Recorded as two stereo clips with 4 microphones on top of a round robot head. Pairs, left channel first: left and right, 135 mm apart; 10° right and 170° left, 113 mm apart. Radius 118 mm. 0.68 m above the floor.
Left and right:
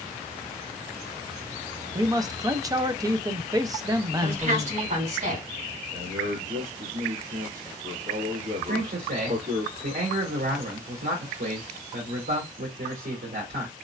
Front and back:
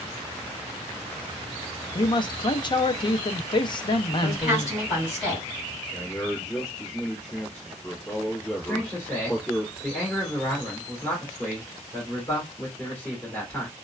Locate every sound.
1.9 s a man speaking: 35° right, 0.6 m
4.2 s a woman speaking: 100° right, 3 m
5.9 s a man speaking: 85° right, 1.3 m
8.7 s a man speaking: 90° right, 2 m